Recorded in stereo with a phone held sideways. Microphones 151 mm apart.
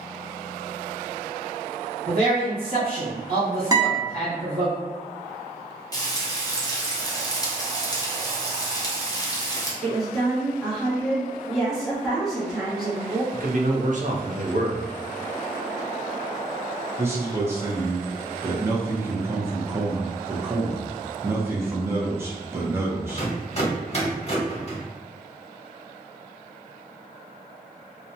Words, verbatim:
The very inception of the struggle had provoked. It was done a hundred, yes, a thousand times in a war. It could be no worse off than they were. This is what's saying that nothing can come from corn for corn, nothing from nose but nose.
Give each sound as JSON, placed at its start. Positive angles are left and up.
{"t": 2.1, "sound": "a man speaking", "side_deg": -45, "distance_m": 1.0}
{"t": 3.7, "sound": "a guitar", "side_deg": -25, "distance_m": 0.6}
{"t": 5.9, "sound": "frying", "side_deg": 25, "distance_m": 0.6}
{"t": 9.8, "sound": "a woman speaking", "side_deg": -5, "distance_m": 0.9}
{"t": 13.3, "sound": "a man speaking", "side_deg": -55, "distance_m": 0.6}
{"t": 17.0, "sound": "a man speaking", "side_deg": -15, "distance_m": 0.6}
{"t": 23.1, "sound": "a rattle", "side_deg": 40, "distance_m": 0.9}